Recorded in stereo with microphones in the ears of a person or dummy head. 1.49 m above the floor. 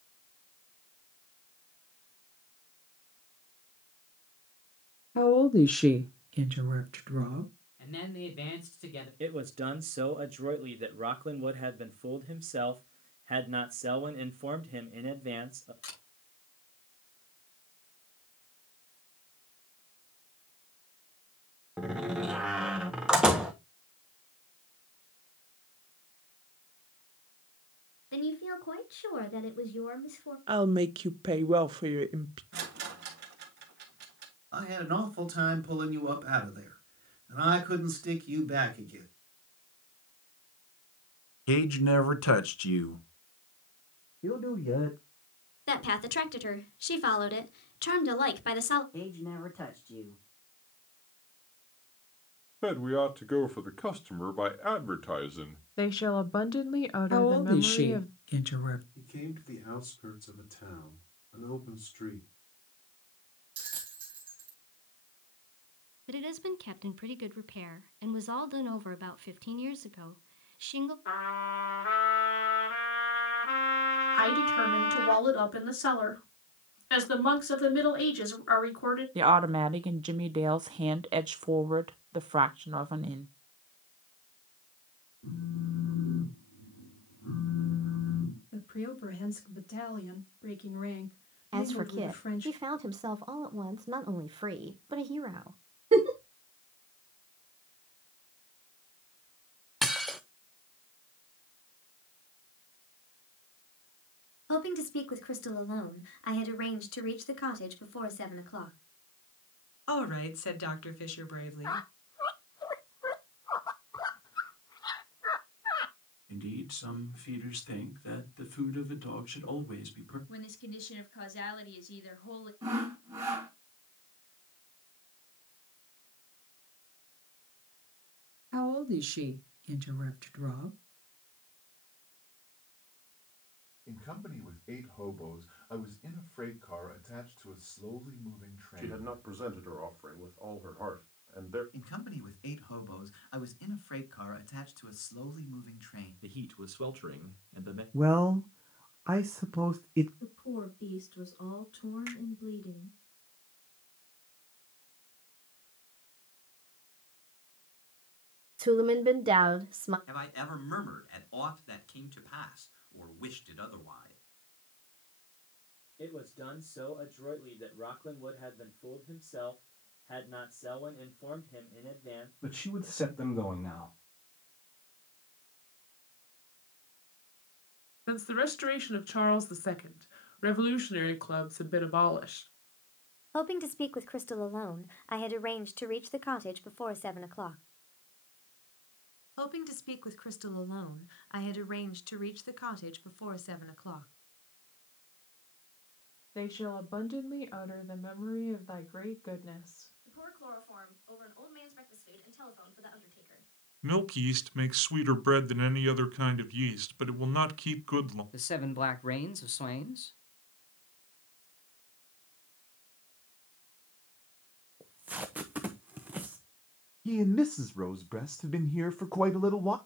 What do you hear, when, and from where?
5.2 s a woman speaking: 45° left (ahead or behind), 0.7 m; by 7.5 s 60° right (ahead or behind), 1.5 m
7.8 s a man speaking: 50° left (ahead or behind), 2 m
9.2 s a man speaking: 35° right (ahead or behind), 1.1 m
15.8 s a camera shutter: 55° left (ahead or behind), 5.5 m
21.8 s a door slam: 5° right (ahead or behind), 1.5 m
28.1 s a woman speaking: 70° left (ahead or behind), 0.8 m
30.5 s a woman speaking: 25° right (ahead or behind), 0.7 m
32.5 s a rattle: 55° right (ahead or behind), 1.5 m
34.5 s a man speaking: 45° right (ahead or behind), 2.5 m
41.5 s a man speaking: 75° left (ahead or behind), 0.6 m
44.2 s a man speaking: 45° left (ahead or behind), 0.9 m
45.7 s a woman speaking: 55° left (ahead or behind), 1.2 m
48.9 s a man speaking: 15° left (ahead or behind), 2.5 m
52.6 s a man speaking: centre (ahead or behind), 1.2 m
55.8 s a woman speaking: 20° left (ahead or behind), 0.7 m
57.1 s a woman speaking: 50° left (ahead or behind), 1.0 m
59.0 s a man speaking: 30° left (ahead or behind), 4 m
63.6 s a bell: 30° right (ahead or behind), 1.8 m
66.1 s a woman speaking: 65° right (ahead or behind), 0.5 m
71.0 s a trumpet: 55° left (ahead or behind), 4 m
74.1 s a woman speaking: 75° left (ahead or behind), 3.5 m
79.2 s a woman speaking: 25° right (ahead or behind), 0.7 m
85.2 s a phone buzzing: 75° left (ahead or behind), 3 m
88.5 s a woman speaking: 40° left (ahead or behind), 2.5 m
91.5 s a woman speaking: 20° right (ahead or behind), 1.0 m
95.9 s a giggle: 30° right (ahead or behind), 1.3 m
99.8 s dishes clattering: centre (ahead or behind), 0.7 m
104.5 s a woman speaking: 75° left (ahead or behind), 2.5 m
109.9 s a woman speaking: 80° left, 2 m
111.6 s a squeak: 20° left (ahead or behind), 0.5 m
116.3 s a man speaking: 70° left (ahead or behind), 6 m
120.3 s a woman speaking: 70° left (ahead or behind), 2.5 m
122.6 s sawing: 20° right (ahead or behind), 3 m
128.5 s a woman speaking: 70° right (ahead or behind), 1.2 m
133.9 s a man speaking: 5° left (ahead or behind), 3 m
138.8 s a man speaking: 15° right (ahead or behind), 2.5 m
141.7 s a man speaking: 80° left, 2 m
146.2 s a man speaking: 65° right (ahead or behind), 1.0 m
147.9 s a man speaking: 15° right (ahead or behind), 0.6 m
150.2 s a woman speaking: 55° left (ahead or behind), 4.5 m
152.1 s a finger snap: 10° right (ahead or behind), 3 m
158.6 s a woman speaking: 25° right (ahead or behind), 0.7 m
160.1 s a man speaking: 80° left, 2 m
166.0 s a man speaking: 25° left (ahead or behind), 3 m
172.4 s a man speaking: 10° left (ahead or behind), 2.5 m
178.1 s a woman speaking: 50° left (ahead or behind), 1.4 m
183.3 s a woman speaking: 10° left (ahead or behind), 0.7 m
189.4 s a woman speaking: 85° left, 0.6 m
196.3 s a woman speaking: 15° left (ahead or behind), 2 m
200.1 s a woman speaking: 70° left (ahead or behind), 6 m
203.8 s a man speaking: 75° right (ahead or behind), 0.8 m
208.3 s a man speaking: 40° left (ahead or behind), 0.8 m
214.8 s tape being pulled: 10° right (ahead or behind), 1.0 m
217.1 s a man speaking: centre (ahead or behind), 0.6 m